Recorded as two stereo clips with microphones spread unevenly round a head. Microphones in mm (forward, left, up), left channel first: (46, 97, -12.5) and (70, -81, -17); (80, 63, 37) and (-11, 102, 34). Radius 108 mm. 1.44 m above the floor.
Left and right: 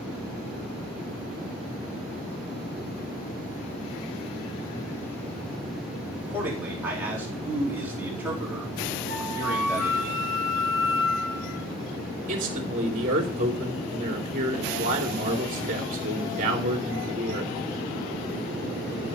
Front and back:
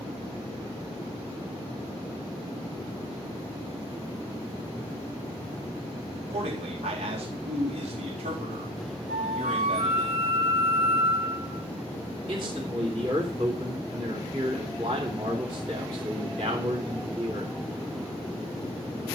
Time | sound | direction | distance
6.3 | a man speaking | 165° right | 4 m
9.1 | a flute | 170° right | 5 m
12.3 | a man speaking | 140° right | 3 m